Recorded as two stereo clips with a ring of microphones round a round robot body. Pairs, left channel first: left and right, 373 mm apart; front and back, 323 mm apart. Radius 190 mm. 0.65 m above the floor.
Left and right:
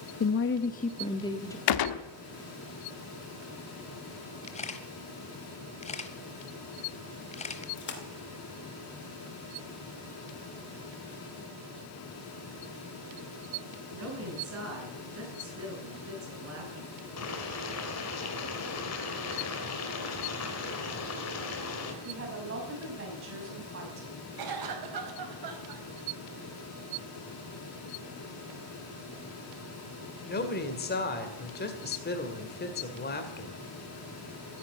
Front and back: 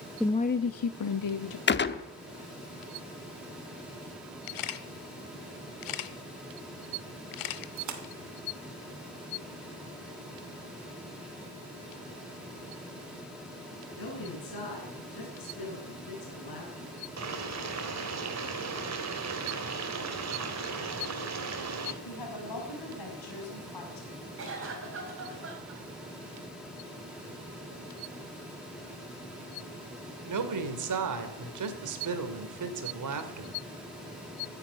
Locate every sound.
0.2 s a woman speaking: 85° left, 0.6 m; by 1.6 s 10° left, 1.4 m
1.7 s a gunshot: 60° left, 1.0 m
4.5 s a camera shutter: 15° left, 1.0 m
7.8 s a splash: 150° left, 2.5 m
13.9 s a woman speaking: 35° right, 7 m
17.2 s boiling: 140° left, 2.5 m
22.0 s a woman speaking: 30° right, 5 m
24.4 s a cough: 120° right, 4 m
30.2 s a woman speaking: 155° left, 2.5 m